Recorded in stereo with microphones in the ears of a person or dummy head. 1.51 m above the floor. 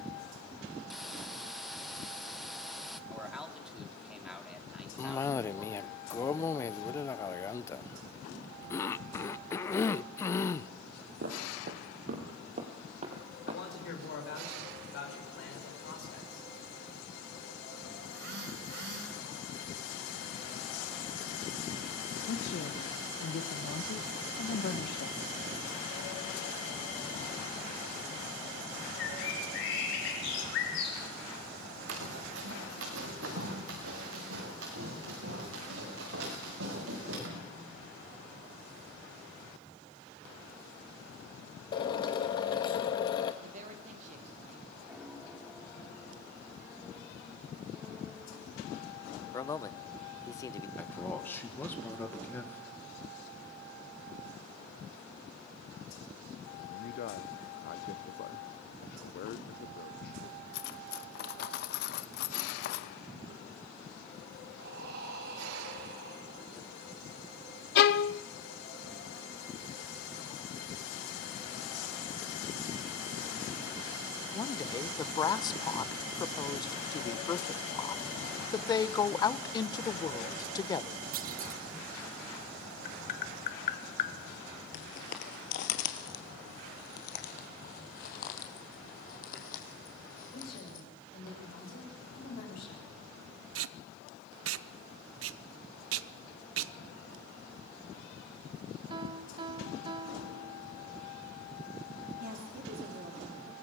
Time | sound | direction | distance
0.9 | a hiss | centre (ahead or behind) | 0.6 m
3.1 | a man speaking | 5° right (ahead or behind) | 3 m
5.0 | a cough | 20° left (ahead or behind) | 0.7 m
11.2 | footsteps | 50° right (ahead or behind) | 2.5 m
13.5 | a man speaking | 60° left (ahead or behind) | 7 m
18.1 | a phone buzzing | 65° right (ahead or behind) | 4.5 m
22.3 | a woman speaking | 75° left (ahead or behind) | 1.4 m
29.0 | a bird | 65° left (ahead or behind) | 5 m
31.9 | running footsteps | 70° right (ahead or behind) | 5.5 m
37.2 | a snare drum | 90° right | 8 m
41.7 | a drill | 25° left (ahead or behind) | 1.0 m
43.4 | a woman speaking | 45° right (ahead or behind) | 1.4 m
44.9 | a piano | 10° right (ahead or behind) | 3 m
49.3 | a man speaking | 20° left (ahead or behind) | 0.7 m
50.8 | a man speaking | 15° left (ahead or behind) | 1.7 m
56.6 | a man speaking | 60° left (ahead or behind) | 0.6 m
60.5 | cutlery clinking | 45° left (ahead or behind) | 0.9 m
64.6 | breathing | 60° right (ahead or behind) | 2.5 m
67.8 | a violin | 60° left (ahead or behind) | 0.8 m
74.3 | a woman speaking | 30° left (ahead or behind) | 0.6 m
81.1 | a clunk | 50° right (ahead or behind) | 0.8 m
82.8 | tapping | 55° left (ahead or behind) | 1.1 m
84.7 | footsteps | 50° left (ahead or behind) | 2 m
90.3 | a woman speaking | 55° left (ahead or behind) | 8 m
93.5 | tape being pulled | 90° right | 0.6 m
98.9 | a piano | 25° right (ahead or behind) | 0.9 m
102.2 | a woman speaking | 55° right (ahead or behind) | 2.5 m